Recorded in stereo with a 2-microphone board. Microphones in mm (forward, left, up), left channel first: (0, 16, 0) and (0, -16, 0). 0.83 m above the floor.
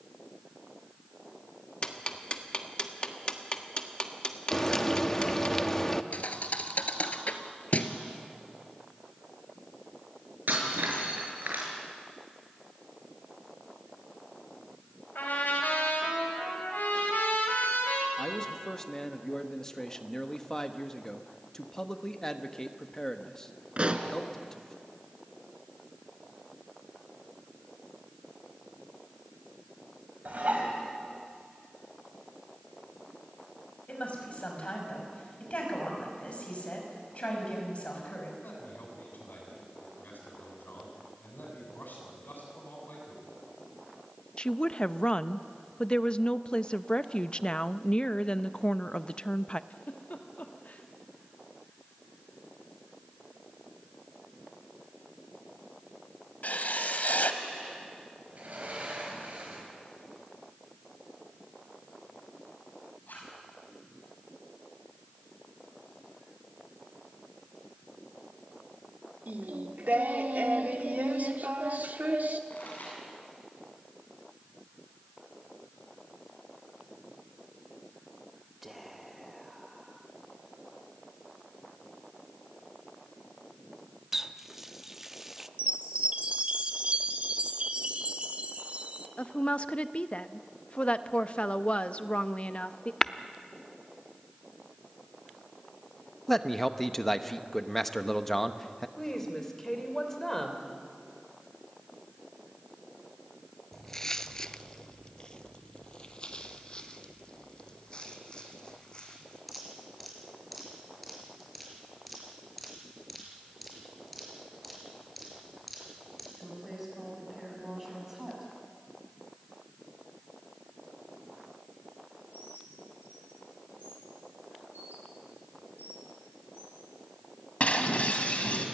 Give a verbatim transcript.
I was the first man of your administration nearly five years ago to publicly advocate preparedness. I helped to It must be some time, though. It can't go on like this, he said, trying to give himself courage. Let me help you tonight, Professor Littlejohn, and let me brush some dust from off my boots. She would have run, but there was no place of refuge now nearer than the corner of the turnpike. Is there any else phosphorus? Of whom else could it be then? For that poor fellow was, wrongly enough, the... Let me help thee to thy feet, good Master Littlejohn. Please, Miss Katie, what's that? To a place called the Père Blanchard's hut.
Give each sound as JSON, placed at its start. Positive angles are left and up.
{"t": 1.8, "sound": "ticking", "side_deg": 35, "distance_m": 1.5}
{"t": 4.5, "sound": "frying", "side_deg": 15, "distance_m": 0.8}
{"t": 6.1, "sound": "a thud", "side_deg": 50, "distance_m": 1.5}
{"t": 10.5, "sound": "breaking glass", "side_deg": -80, "distance_m": 5.5}
{"t": 15.2, "sound": "a trumpet", "side_deg": 80, "distance_m": 4.5}
{"t": 18.2, "sound": "a man speaking", "side_deg": 15, "distance_m": 1.2}
{"t": 23.8, "sound": "a pop", "side_deg": -35, "distance_m": 1.6}
{"t": 30.2, "sound": "dishes clattering", "side_deg": -55, "distance_m": 3.5}
{"t": 33.9, "sound": "a woman speaking", "side_deg": 40, "distance_m": 6.0}
{"t": 38.4, "sound": "a man speaking", "side_deg": 80, "distance_m": 8.0}
{"t": 44.4, "sound": "a woman speaking", "side_deg": 30, "distance_m": 0.5}
{"t": 49.7, "sound": "a giggle", "side_deg": 65, "distance_m": 1.8}
{"t": 56.4, "sound": "writing", "side_deg": 60, "distance_m": 1.6}
{"t": 58.3, "sound": "a sliding door", "side_deg": -55, "distance_m": 6.0}
{"t": 63.1, "sound": "a zipper", "side_deg": 75, "distance_m": 5.5}
{"t": 69.3, "sound": "singing", "side_deg": -65, "distance_m": 1.2}
{"t": 72.5, "sound": "a pop", "side_deg": 65, "distance_m": 7.5}
{"t": 78.6, "sound": "whispering", "side_deg": -5, "distance_m": 0.6}
{"t": 84.1, "sound": "a running tap", "side_deg": -10, "distance_m": 0.6}
{"t": 85.6, "sound": "a chime", "side_deg": -40, "distance_m": 1.1}
{"t": 89.2, "sound": "a woman speaking", "side_deg": 40, "distance_m": 0.7}
{"t": 93.0, "sound": "tapping", "side_deg": 15, "distance_m": 0.5}
{"t": 96.3, "sound": "a man speaking", "side_deg": 10, "distance_m": 0.9}
{"t": 99.0, "sound": "a woman speaking", "side_deg": 15, "distance_m": 3.0}
{"t": 103.7, "sound": "footsteps", "side_deg": 15, "distance_m": 0.8}
{"t": 109.5, "sound": "dripping", "side_deg": 5, "distance_m": 5.0}
{"t": 116.4, "sound": "a woman speaking", "side_deg": -10, "distance_m": 7.5}
{"t": 122.3, "sound": "a bird", "side_deg": -75, "distance_m": 7.0}
{"t": 127.6, "sound": "breaking glass", "side_deg": 45, "distance_m": 2.5}